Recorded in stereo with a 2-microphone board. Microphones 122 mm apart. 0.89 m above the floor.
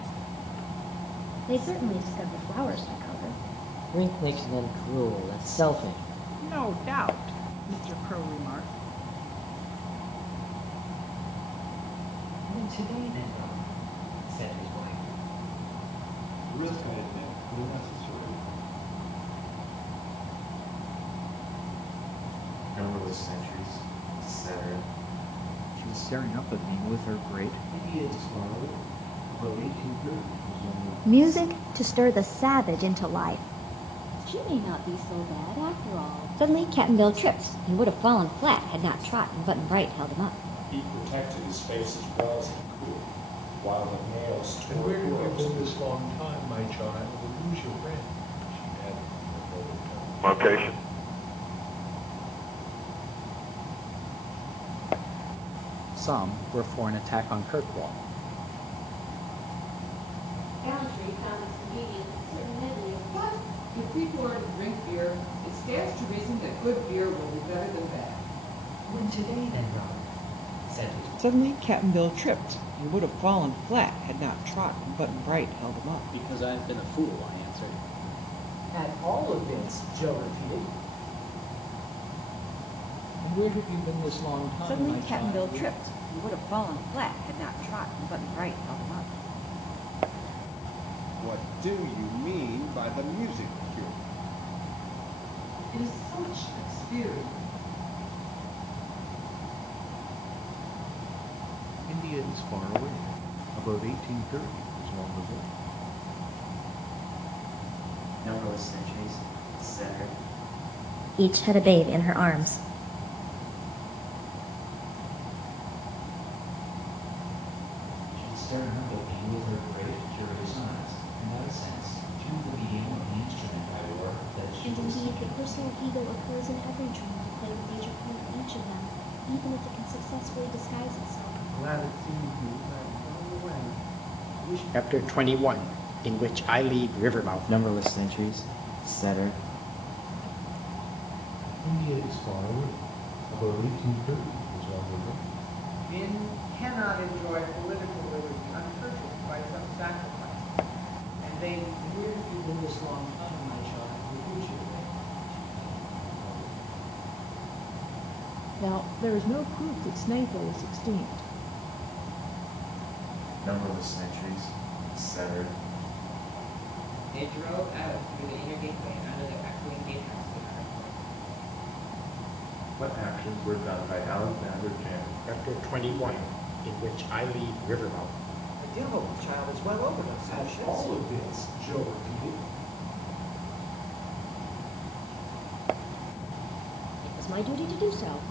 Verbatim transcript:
They certainly discovered flowers in the cupboard. Rhythmic and then cruel, that's selfish. No doubt, Mister Crow remarked. And today then, said his wife. Risk, I admit, but unnecessary. Numberless centuries, et cetera. She was staring up at me with her great idiot smile. Music to stir the savage into life. She may not be so bad after all. Suddenly, Captain Bill trips and would have fallen flat had not Trot and Button-Bright held him up. He protected his face as well as he could, while the males tore. And where have you been this long time, my child? Who's your friend? She added. Location. Some were for an attack on Kirkwall. Gallantry found its convenience in certain medley of but if people are to drink beer, it stands to reason that good beer will be better than bad. When today then, Robert, said he. Suddenly, Captain Bill tripped. He would have fallen flat had not Trot and Button-Bright held him up. Because I've been a fool, I answered. At all events, Joe repeated. And where have you been this long time? Suddenly, Captain Bill tripped. He would have fallen flat had not Trot and Button-Bright held him up. What do you mean by the music cure? It is such experience. India is far away. About eighteen thirty is long ago. Numberless centuries, et cetera. Each had a babe in her arms. Staring up at me with her great, curious eyes, and that sense, to the medium of the instrument I wore, that she and indeed, the personal ego occurs in every dream to play a major part in each of them, even if it can successfully disguise itself. Glad it seems you have found a way. Chapter twenty-one, in which I lead Rivermouth. Numberless centuries, et cetera. India is far away. About eighteen thirty is long ago. Men cannot enjoy political liberty unpurchased by some sacrifice. And they, where have you been this long time, my child? Who's your friend? Now, there is no proof that Snaefell is extinct. Numberless centuries, et cetera. They drove out through the inner gateway and under the echoing gatehouse of the Kirkwall. What actions were done by Alexander Janet? Chapter twenty-one, in which I lead Rivermouth. I do hope the child is well over those ashes. All of this, Joe repeated. It was my duty to do so.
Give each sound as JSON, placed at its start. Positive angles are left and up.
{"t": 1.5, "sound": "a woman speaking", "side_deg": 10, "distance_m": 1.8}
{"t": 3.9, "sound": "a man speaking", "side_deg": 40, "distance_m": 1.1}
{"t": 6.4, "sound": "a woman speaking", "side_deg": 0, "distance_m": 0.7}
{"t": 12.5, "sound": "a man speaking", "side_deg": -70, "distance_m": 4.0}
{"t": 16.5, "sound": "a man speaking", "side_deg": 65, "distance_m": 2.5}
{"t": 22.7, "sound": "a man speaking", "side_deg": -20, "distance_m": 6.5}
{"t": 25.8, "sound": "a man speaking", "side_deg": 25, "distance_m": 0.7}
{"t": 27.7, "sound": "a man speaking", "side_deg": -15, "distance_m": 8.5}
{"t": 31.1, "sound": "a woman speaking", "side_deg": -25, "distance_m": 0.6}
{"t": 34.3, "sound": "a woman speaking", "side_deg": -35, "distance_m": 1.2}
{"t": 36.4, "sound": "a woman speaking", "side_deg": -45, "distance_m": 0.7}
{"t": 40.7, "sound": "a man speaking", "side_deg": -70, "distance_m": 5.0}
{"t": 44.7, "sound": "a man speaking", "side_deg": -10, "distance_m": 4.0}
{"t": 50.2, "sound": "a man speaking", "side_deg": -10, "distance_m": 0.7}
{"t": 56.0, "sound": "a man speaking", "side_deg": -25, "distance_m": 0.5}
{"t": 60.6, "sound": "a woman speaking", "side_deg": -55, "distance_m": 8.0}
{"t": 63.1, "sound": "a woman speaking", "side_deg": -55, "distance_m": 9.0}
{"t": 68.9, "sound": "a man speaking", "side_deg": -55, "distance_m": 4.5}
{"t": 71.2, "sound": "a woman speaking", "side_deg": -65, "distance_m": 0.6}
{"t": 76.0, "sound": "a man speaking", "side_deg": 40, "distance_m": 1.4}
{"t": 78.7, "sound": "a man speaking", "side_deg": -30, "distance_m": 4.0}
{"t": 83.2, "sound": "a man speaking", "side_deg": 45, "distance_m": 1.3}
{"t": 84.7, "sound": "a woman speaking", "side_deg": 15, "distance_m": 1.1}
{"t": 91.2, "sound": "a man speaking", "side_deg": -60, "distance_m": 1.3}
{"t": 95.7, "sound": "a woman speaking", "side_deg": -15, "distance_m": 8.5}
{"t": 101.9, "sound": "a man speaking", "side_deg": -10, "distance_m": 0.7}
{"t": 108.2, "sound": "a man speaking", "side_deg": -30, "distance_m": 8.0}
{"t": 111.2, "sound": "a woman speaking", "side_deg": -15, "distance_m": 0.7}
{"t": 118.2, "sound": "a man speaking", "side_deg": -75, "distance_m": 5.0}
{"t": 124.6, "sound": "a woman speaking", "side_deg": 60, "distance_m": 1.7}
{"t": 131.4, "sound": "a woman speaking", "side_deg": -5, "distance_m": 3.5}
{"t": 134.7, "sound": "a man speaking", "side_deg": 5, "distance_m": 1.0}
{"t": 137.5, "sound": "a man speaking", "side_deg": 40, "distance_m": 0.7}
{"t": 141.6, "sound": "a man speaking", "side_deg": 50, "distance_m": 4.0}
{"t": 145.8, "sound": "a man speaking", "side_deg": -20, "distance_m": 5.5}
{"t": 151.8, "sound": "a man speaking", "side_deg": -55, "distance_m": 7.0}
{"t": 158.6, "sound": "a woman speaking", "side_deg": 30, "distance_m": 0.7}
{"t": 163.4, "sound": "a man speaking", "side_deg": -30, "distance_m": 5.5}
{"t": 167.1, "sound": "a man speaking", "side_deg": -15, "distance_m": 10.0}
{"t": 172.8, "sound": "a man speaking", "side_deg": 10, "distance_m": 2.5}
{"t": 175.3, "sound": "a man speaking", "side_deg": -5, "distance_m": 3.0}
{"t": 178.6, "sound": "a man speaking", "side_deg": -85, "distance_m": 3.0}
{"t": 180.3, "sound": "a man speaking", "side_deg": -25, "distance_m": 7.5}
{"t": 187.0, "sound": "a woman speaking", "side_deg": 45, "distance_m": 1.0}